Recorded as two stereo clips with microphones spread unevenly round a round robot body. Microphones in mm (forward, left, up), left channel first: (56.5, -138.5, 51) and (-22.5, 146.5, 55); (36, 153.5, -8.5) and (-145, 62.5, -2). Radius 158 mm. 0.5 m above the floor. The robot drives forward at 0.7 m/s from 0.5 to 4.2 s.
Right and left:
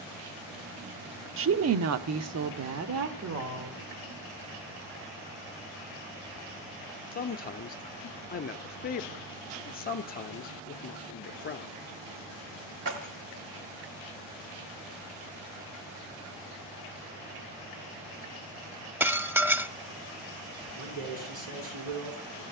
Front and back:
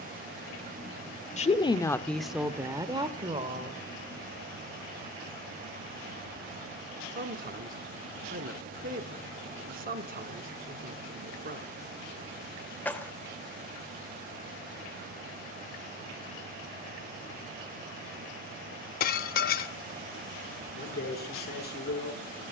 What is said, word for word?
She may not be so bad after all. Sometimes I might fade her, and sometimes we can kind of friend. One day she said she really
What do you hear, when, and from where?
1.4 s a woman speaking: 70° left, 1.0 m; by 3.8 s 150° left, 1.7 m
7.1 s a man speaking: 125° right, 0.9 m
12.8 s keys jangling: 105° left, 1.6 m
19.0 s dishes clattering: 25° left, 0.5 m
20.8 s a man speaking: 65° left, 6.5 m